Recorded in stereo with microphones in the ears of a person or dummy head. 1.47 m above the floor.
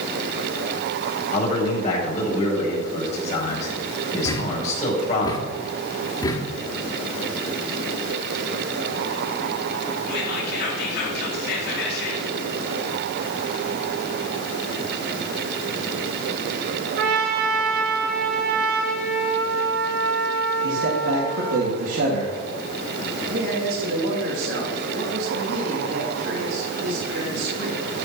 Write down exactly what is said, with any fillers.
Oliver leaned back a little wearily and closed his eyes. His arms still throbbing. He stepped back quickly with a shudder. He had to wonder herself. What was the meaning of all three disappearing screams?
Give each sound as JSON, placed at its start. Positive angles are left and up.
{"t": 1.3, "sound": "a man speaking", "side_deg": 45, "distance_m": 5.5}
{"t": 4.2, "sound": "a thud", "side_deg": 25, "distance_m": 1.8}
{"t": 10.1, "sound": "whispering", "side_deg": 65, "distance_m": 4.0}
{"t": 17.0, "sound": "a trumpet", "side_deg": -70, "distance_m": 2.5}
{"t": 20.6, "sound": "a man speaking", "side_deg": -70, "distance_m": 2.5}
{"t": 23.3, "sound": "a man speaking", "side_deg": -80, "distance_m": 3.0}